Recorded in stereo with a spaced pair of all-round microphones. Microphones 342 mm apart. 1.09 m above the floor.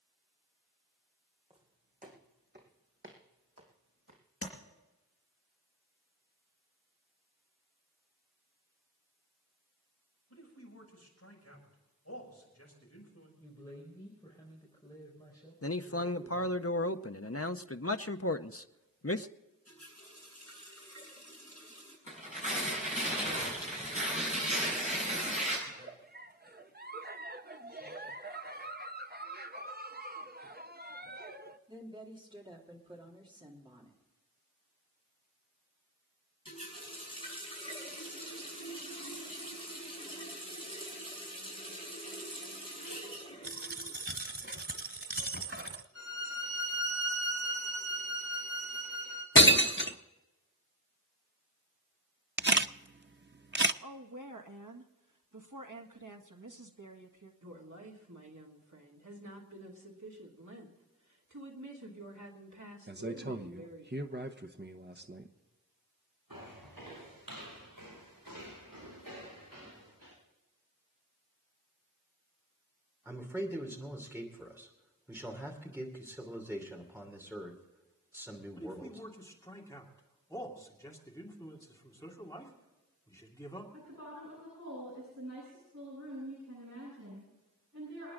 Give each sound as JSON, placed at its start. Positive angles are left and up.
{"t": 1.5, "sound": "footsteps", "side_deg": -20, "distance_m": 4.5}
{"t": 4.4, "sound": "tapping", "side_deg": 40, "distance_m": 4.5}
{"t": 10.3, "sound": "a man speaking", "side_deg": 45, "distance_m": 6.0}
{"t": 13.4, "sound": "a man speaking", "side_deg": 10, "distance_m": 4.5}
{"t": 15.6, "sound": "a man speaking", "side_deg": 45, "distance_m": 0.6}
{"t": 19.7, "sound": "a running tap", "side_deg": 45, "distance_m": 6.5}
{"t": 22.1, "sound": "tearing paper", "side_deg": -20, "distance_m": 7.0}
{"t": 25.7, "sound": "a giggle", "side_deg": -30, "distance_m": 0.8}
{"t": 31.7, "sound": "a woman speaking", "side_deg": -15, "distance_m": 3.0}
{"t": 36.5, "sound": "a running tap", "side_deg": 15, "distance_m": 6.0}
{"t": 43.4, "sound": "a dropped coin", "side_deg": -40, "distance_m": 1.5}
{"t": 46.0, "sound": "a violin", "side_deg": -35, "distance_m": 2.5}
{"t": 49.4, "sound": "breaking glass", "side_deg": 35, "distance_m": 0.9}
{"t": 52.4, "sound": "a camera shutter", "side_deg": -35, "distance_m": 0.5}
{"t": 53.8, "sound": "a woman speaking", "side_deg": -60, "distance_m": 1.7}
{"t": 57.4, "sound": "a woman speaking", "side_deg": -55, "distance_m": 3.0}
{"t": 62.9, "sound": "a man speaking", "side_deg": -30, "distance_m": 1.1}
{"t": 66.3, "sound": "footsteps", "side_deg": -80, "distance_m": 7.0}
{"t": 73.0, "sound": "a man speaking", "side_deg": -5, "distance_m": 3.0}
{"t": 78.5, "sound": "a man speaking", "side_deg": 10, "distance_m": 2.5}
{"t": 83.7, "sound": "a woman speaking", "side_deg": -50, "distance_m": 9.5}